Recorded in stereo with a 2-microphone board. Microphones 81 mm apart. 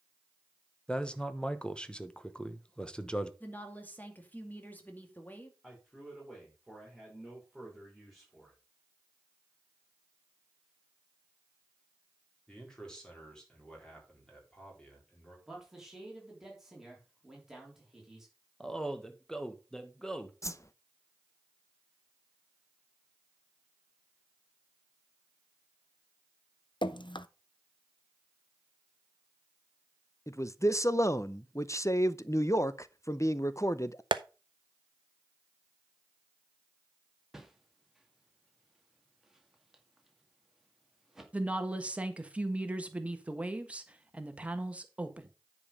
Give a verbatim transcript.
That is not Michael, she said quickly, lest a judge. The Nautilus sank a few meters beneath the wave. I threw it away, for I had no further use for it. The interest centers in what happened at Pavia in North. But the shade of the dead singer went down to Hades. Oh, the goat, the goat. It was this alone which saved New York from being recorded. The Nautilus sank a few meters beneath the waves, and the panels opened.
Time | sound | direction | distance
0.9 | a man speaking | 15° left (ahead or behind) | 1.0 m
3.4 | a woman speaking | 25° left (ahead or behind) | 2 m
5.6 | a man speaking | 5° left (ahead or behind) | 5 m
12.5 | a man speaking | 10° left (ahead or behind) | 4.5 m
15.5 | a man speaking | 5° right (ahead or behind) | 4 m
18.6 | a man speaking | 5° left (ahead or behind) | 1.6 m
20.4 | a whoosh | 40° left (ahead or behind) | 0.5 m
26.8 | dripping | 70° left (ahead or behind) | 0.6 m
30.3 | a man speaking | 35° left (ahead or behind) | 0.6 m
34.1 | tapping | 70° right (ahead or behind) | 0.6 m
37.3 | a whoosh | 5° right (ahead or behind) | 2 m
41.3 | a woman speaking | 15° right (ahead or behind) | 1.4 m